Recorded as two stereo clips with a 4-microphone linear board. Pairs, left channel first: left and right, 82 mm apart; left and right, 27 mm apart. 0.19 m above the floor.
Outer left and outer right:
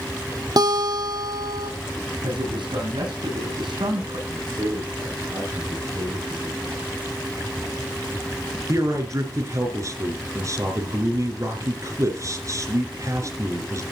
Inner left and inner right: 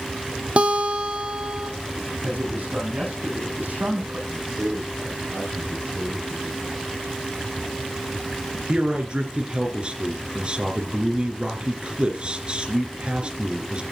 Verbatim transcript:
Had it was done yesterday, the sun from Here I drifted helplessly and saw the gloomy rocky cliffs sweep past me as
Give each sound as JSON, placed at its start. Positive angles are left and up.
{"t": 0.6, "sound": "a guitar", "side_deg": -50, "distance_m": 1.2}
{"t": 2.2, "sound": "a man speaking", "side_deg": -80, "distance_m": 7.0}
{"t": 4.3, "sound": "a man speaking", "side_deg": -50, "distance_m": 5.5}
{"t": 8.7, "sound": "a man speaking", "side_deg": -40, "distance_m": 3.0}